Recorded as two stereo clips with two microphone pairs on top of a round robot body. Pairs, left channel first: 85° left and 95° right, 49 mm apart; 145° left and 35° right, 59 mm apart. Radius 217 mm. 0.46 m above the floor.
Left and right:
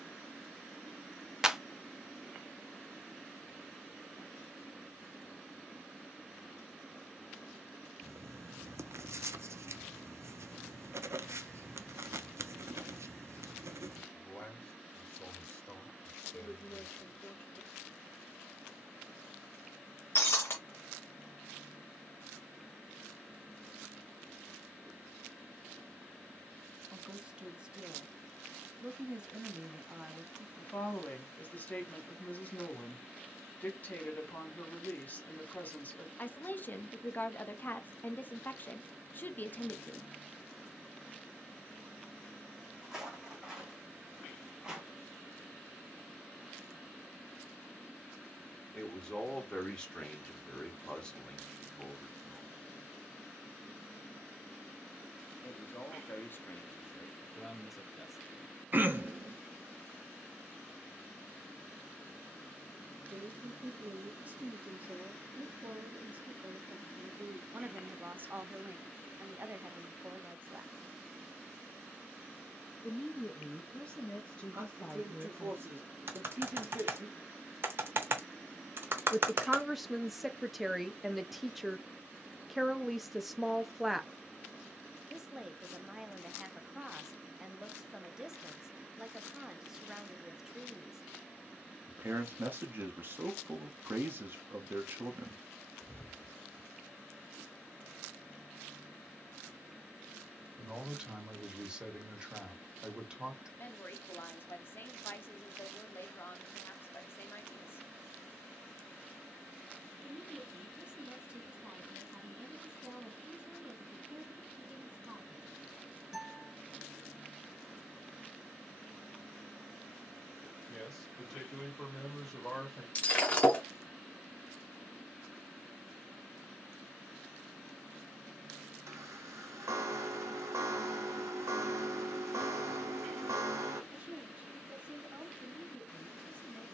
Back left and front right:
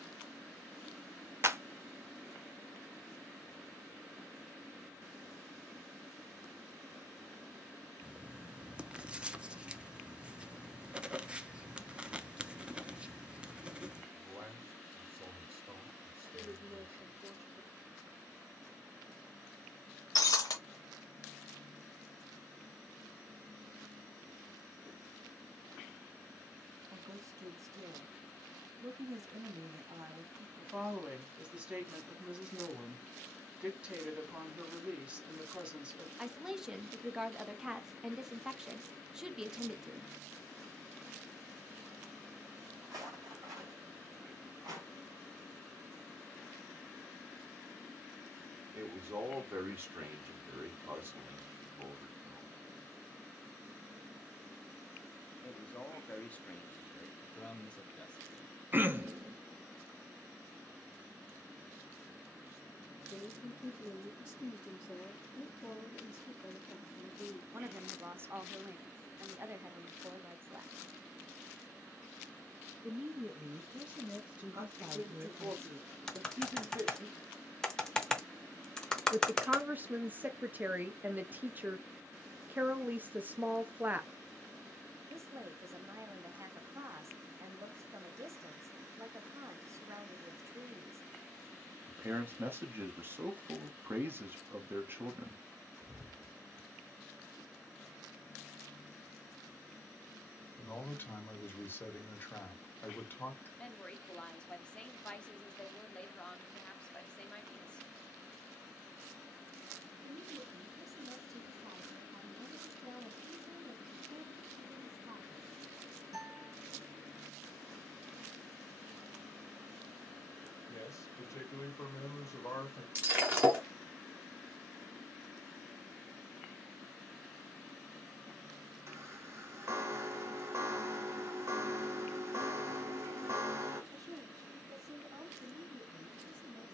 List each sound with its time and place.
1.4 s a clap: 25° right, 0.9 m
8.0 s writing: 105° right, 0.6 m
14.1 s a man speaking: 10° left, 2.5 m
16.3 s a woman speaking: 10° left, 1.9 m
20.1 s breaking glass: 125° left, 0.5 m
26.9 s a woman speaking: 30° right, 1.4 m
30.6 s a woman speaking: 30° left, 2 m
36.2 s a woman speaking: 45° left, 0.9 m
42.8 s footsteps: 15° right, 2 m; by 44.9 s 25° right, 0.8 m
48.7 s a man speaking: 10° left, 2.5 m
55.4 s a man speaking: 90° left, 1.1 m
57.2 s a man speaking: 165° right, 1.1 m
58.7 s throat clearing: 75° right, 1.1 m
63.1 s a woman speaking: 145° right, 1.4 m
67.5 s a woman speaking: 70° right, 0.9 m
72.8 s a woman speaking: 25° left, 1.2 m
74.5 s a man speaking: 70° right, 1.3 m
76.1 s typing on a keyboard: 135° right, 0.8 m
79.1 s a woman speaking: 20° right, 0.7 m
85.1 s a woman speaking: 20° right, 0.9 m
91.9 s a man speaking: 75° right, 1.1 m
95.8 s a thud: 20° left, 2.5 m
100.6 s a man speaking: 160° right, 1.5 m
103.6 s a woman speaking: 80° left, 1.2 m
110.0 s a woman speaking: 30° right, 3 m
116.1 s a guitar: 20° right, 1.7 m
120.7 s a man speaking: 165° left, 1.7 m
123.0 s breaking glass: 25° left, 1.5 m
128.9 s a chime: 80° right, 1.0 m
133.9 s a woman speaking: 35° right, 2 m
135.4 s a woman speaking: 20° left, 2.5 m